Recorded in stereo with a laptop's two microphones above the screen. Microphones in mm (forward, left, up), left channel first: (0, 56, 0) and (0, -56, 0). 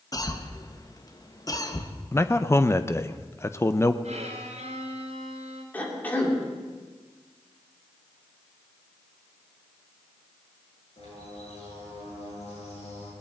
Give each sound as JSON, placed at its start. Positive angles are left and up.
{"t": 0.1, "sound": "a cough", "side_deg": 35, "distance_m": 1.1}
{"t": 2.1, "sound": "a man speaking", "side_deg": 25, "distance_m": 0.6}
{"t": 4.0, "sound": "a violin", "side_deg": -70, "distance_m": 3.0}
{"t": 5.7, "sound": "a cough", "side_deg": 15, "distance_m": 2.5}
{"t": 11.0, "sound": "a bird", "side_deg": 60, "distance_m": 7.0}